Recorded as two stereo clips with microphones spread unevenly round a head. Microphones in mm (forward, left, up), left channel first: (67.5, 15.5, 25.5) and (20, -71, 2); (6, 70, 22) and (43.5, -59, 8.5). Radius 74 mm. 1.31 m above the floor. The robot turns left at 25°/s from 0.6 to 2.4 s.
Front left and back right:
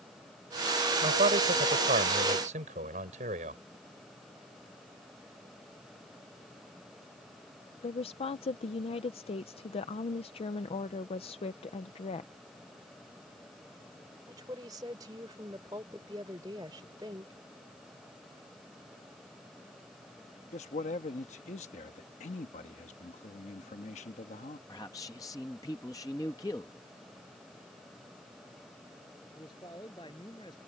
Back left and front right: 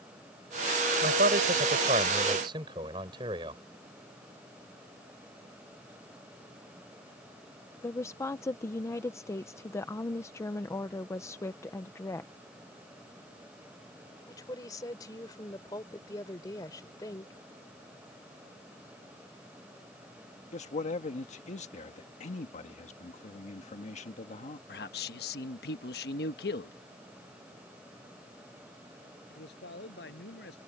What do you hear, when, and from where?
1.0 s a man speaking: 100° right; by 3.6 s 135° right
7.8 s a woman speaking: 35° left
14.3 s a woman speaking: 175° left
20.5 s a man speaking: 70° left
24.7 s a man speaking: 130° left
29.3 s a man speaking: 125° left